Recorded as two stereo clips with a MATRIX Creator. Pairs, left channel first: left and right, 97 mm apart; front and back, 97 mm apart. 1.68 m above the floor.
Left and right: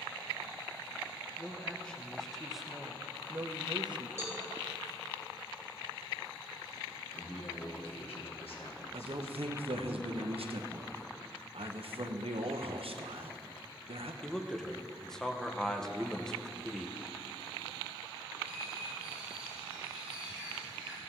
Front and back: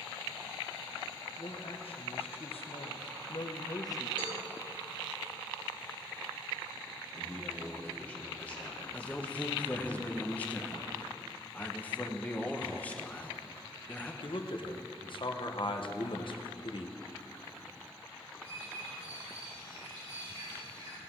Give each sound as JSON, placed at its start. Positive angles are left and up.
{"t": 1.4, "sound": "a man speaking", "azimuth_deg": 15, "distance_m": 1.5}
{"t": 4.2, "sound": "a cowbell", "azimuth_deg": -150, "distance_m": 2.5}
{"t": 7.1, "sound": "a man speaking", "azimuth_deg": 75, "distance_m": 2.0}
{"t": 8.9, "sound": "a man speaking", "azimuth_deg": -75, "distance_m": 1.0}
{"t": 14.2, "sound": "a man speaking", "azimuth_deg": 5, "distance_m": 1.0}
{"t": 18.4, "sound": "a bird", "azimuth_deg": -165, "distance_m": 5.0}